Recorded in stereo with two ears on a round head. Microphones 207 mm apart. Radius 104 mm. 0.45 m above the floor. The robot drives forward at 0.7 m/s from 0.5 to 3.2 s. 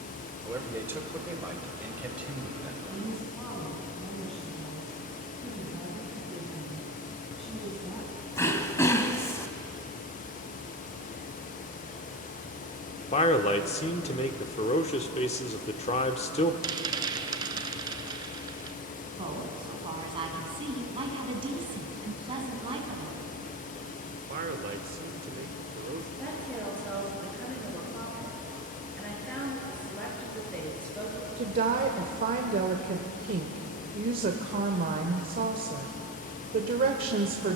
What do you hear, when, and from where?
0.4 s a man speaking: 10° right (ahead or behind), 1.5 m; by 2.9 s 5° right (ahead or behind), 3 m
2.9 s a woman speaking: 5° left (ahead or behind), 4.5 m
8.4 s throat clearing: 10° left (ahead or behind), 1.1 m
13.1 s a man speaking: 30° left (ahead or behind), 1.1 m
16.6 s a rattle: 20° right (ahead or behind), 1.0 m
19.2 s a woman speaking: 25° right (ahead or behind), 4.5 m
24.3 s a man speaking: 40° right (ahead or behind), 1.3 m
26.2 s a woman speaking: 5° left (ahead or behind), 7 m
31.4 s a woman speaking: 40° right (ahead or behind), 1.2 m